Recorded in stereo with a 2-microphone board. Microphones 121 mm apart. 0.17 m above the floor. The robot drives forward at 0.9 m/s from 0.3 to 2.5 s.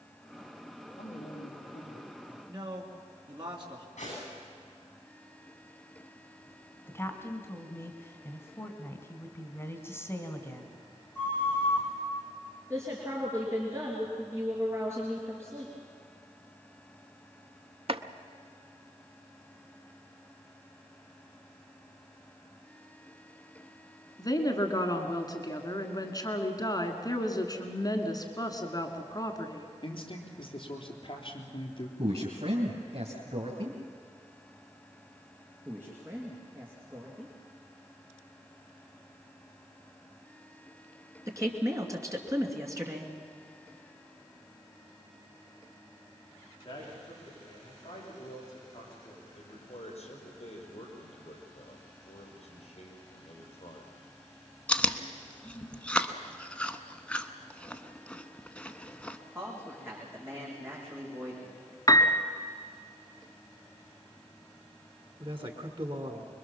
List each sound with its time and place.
1.0 s a man speaking: 70° left (ahead or behind), 8 m; by 2.4 s 65° left (ahead or behind), 8.5 m
2.5 s a man speaking: 40° right (ahead or behind), 2.5 m
4.0 s a gunshot: 70° left (ahead or behind), 9.5 m
6.9 s a woman speaking: 20° left (ahead or behind), 1.7 m
11.2 s a flute: 20° left (ahead or behind), 5.5 m
12.7 s a woman speaking: 25° right (ahead or behind), 3 m
17.9 s chopping: 50° right (ahead or behind), 0.6 m
24.2 s a woman speaking: 30° left (ahead or behind), 1.6 m
29.8 s a man speaking: 45° left (ahead or behind), 3.5 m
32.0 s a man speaking: 60° right (ahead or behind), 2.5 m
35.6 s a man speaking: 20° right (ahead or behind), 3 m
41.3 s a woman speaking: 25° right (ahead or behind), 2.5 m
46.6 s a man speaking: 40° left (ahead or behind), 9.5 m
49.4 s a man speaking: 55° left (ahead or behind), 5 m
54.7 s chewing: 10° left (ahead or behind), 0.9 m
59.4 s a man speaking: 20° right (ahead or behind), 8.5 m
61.9 s a piano: 30° left (ahead or behind), 1.2 m
65.2 s a man speaking: 45° right (ahead or behind), 2 m